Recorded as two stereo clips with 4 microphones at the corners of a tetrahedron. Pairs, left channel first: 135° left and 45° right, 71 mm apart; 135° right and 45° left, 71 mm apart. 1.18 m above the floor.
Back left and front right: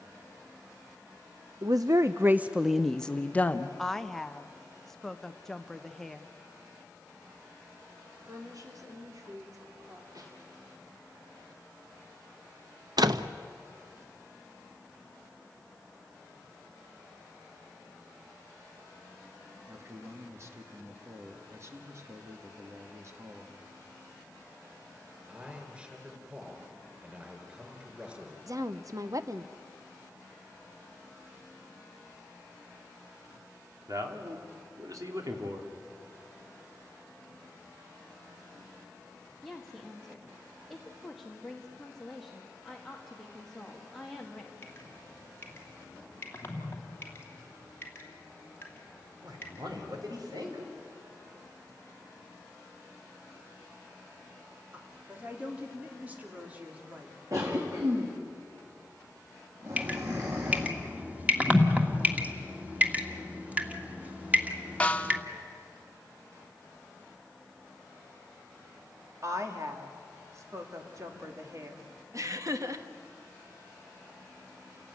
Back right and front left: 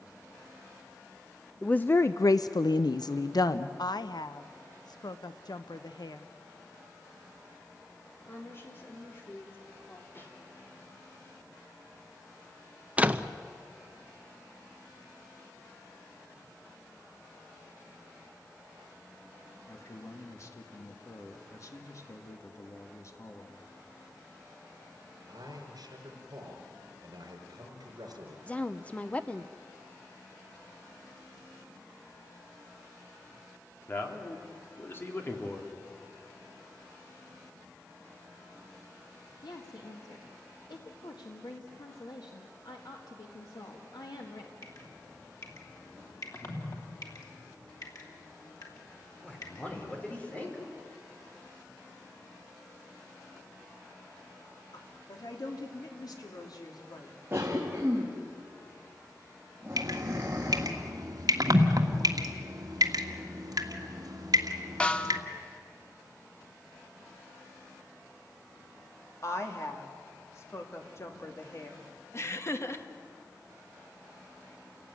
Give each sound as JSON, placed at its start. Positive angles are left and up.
{"t": 1.6, "sound": "a woman speaking", "azimuth_deg": -60, "distance_m": 0.6}
{"t": 3.8, "sound": "a woman speaking", "azimuth_deg": -140, "distance_m": 0.8}
{"t": 8.3, "sound": "a woman speaking", "azimuth_deg": -80, "distance_m": 4.0}
{"t": 10.2, "sound": "a snare drum", "azimuth_deg": -75, "distance_m": 3.5}
{"t": 13.0, "sound": "a door slam", "azimuth_deg": -25, "distance_m": 0.7}
{"t": 19.7, "sound": "a man speaking", "azimuth_deg": -95, "distance_m": 2.0}
{"t": 25.3, "sound": "a man speaking", "azimuth_deg": 25, "distance_m": 5.0}
{"t": 28.5, "sound": "a woman speaking", "azimuth_deg": -65, "distance_m": 0.8}
{"t": 33.9, "sound": "a man speaking", "azimuth_deg": -80, "distance_m": 2.5}
{"t": 39.4, "sound": "a woman speaking", "azimuth_deg": -140, "distance_m": 1.8}
{"t": 44.6, "sound": "dripping", "azimuth_deg": -165, "distance_m": 3.0}
{"t": 49.2, "sound": "a man speaking", "azimuth_deg": -65, "distance_m": 4.5}
{"t": 54.7, "sound": "a woman speaking", "azimuth_deg": -115, "distance_m": 3.0}
{"t": 57.3, "sound": "a cough", "azimuth_deg": -10, "distance_m": 2.5}
{"t": 59.8, "sound": "dripping", "azimuth_deg": 25, "distance_m": 1.6}
{"t": 64.8, "sound": "a snare drum", "azimuth_deg": 175, "distance_m": 0.8}
{"t": 69.2, "sound": "a woman speaking", "azimuth_deg": -90, "distance_m": 2.5}
{"t": 72.1, "sound": "laughter", "azimuth_deg": -85, "distance_m": 1.3}